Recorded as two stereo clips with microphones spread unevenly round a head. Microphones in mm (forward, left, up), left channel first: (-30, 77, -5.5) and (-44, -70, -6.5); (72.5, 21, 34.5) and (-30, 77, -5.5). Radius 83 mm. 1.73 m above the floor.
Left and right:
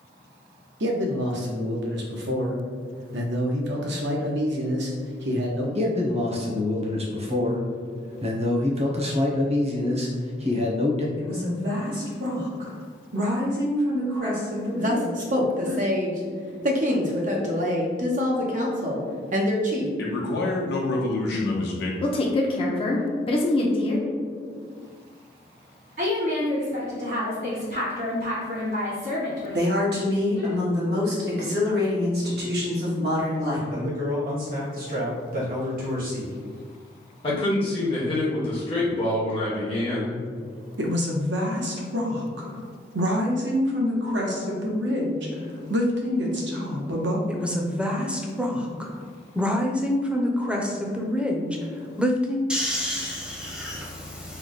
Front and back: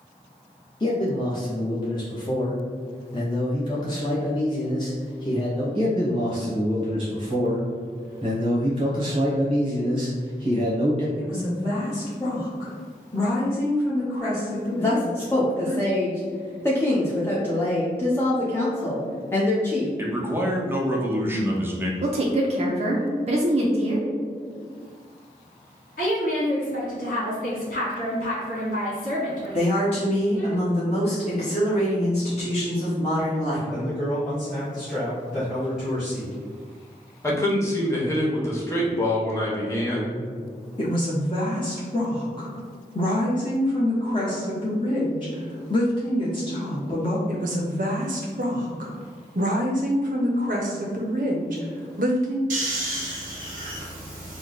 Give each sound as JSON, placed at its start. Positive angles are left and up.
{"t": 0.8, "sound": "a man speaking", "azimuth_deg": -95, "distance_m": 0.8}
{"t": 5.8, "sound": "a man speaking", "azimuth_deg": -140, "distance_m": 0.9}
{"t": 11.2, "sound": "a woman speaking", "azimuth_deg": -95, "distance_m": 1.2}
{"t": 14.8, "sound": "a woman speaking", "azimuth_deg": -80, "distance_m": 0.7}
{"t": 20.0, "sound": "a man speaking", "azimuth_deg": 75, "distance_m": 0.8}
{"t": 22.0, "sound": "a woman speaking", "azimuth_deg": 115, "distance_m": 0.5}
{"t": 26.0, "sound": "a woman speaking", "azimuth_deg": -55, "distance_m": 1.5}
{"t": 29.6, "sound": "a woman speaking", "azimuth_deg": -70, "distance_m": 1.2}
{"t": 33.7, "sound": "a man speaking", "azimuth_deg": -120, "distance_m": 1.0}
{"t": 37.2, "sound": "a man speaking", "azimuth_deg": 25, "distance_m": 1.1}
{"t": 40.8, "sound": "a woman speaking", "azimuth_deg": -90, "distance_m": 0.8}
{"t": 47.3, "sound": "a woman speaking", "azimuth_deg": -175, "distance_m": 0.6}
{"t": 52.5, "sound": "snoring", "azimuth_deg": -175, "distance_m": 0.8}